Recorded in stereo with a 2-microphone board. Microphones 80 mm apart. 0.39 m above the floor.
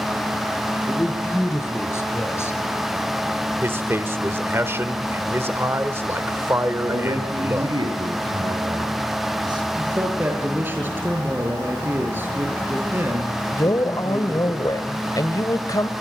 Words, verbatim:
It was beautifully expressed. His face was ashen, and his eyes like fire and blood. He felt that delicious turmoil of ideas within. Go on your way, and you will come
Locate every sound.
0.9 s a man speaking: 30° left (ahead or behind), 5.5 m
3.6 s a man speaking: 30° right (ahead or behind), 1.4 m
6.8 s a man speaking: 60° right (ahead or behind), 8 m
9.8 s a man speaking: 25° right (ahead or behind), 7.5 m
13.5 s a man speaking: 45° left (ahead or behind), 1.6 m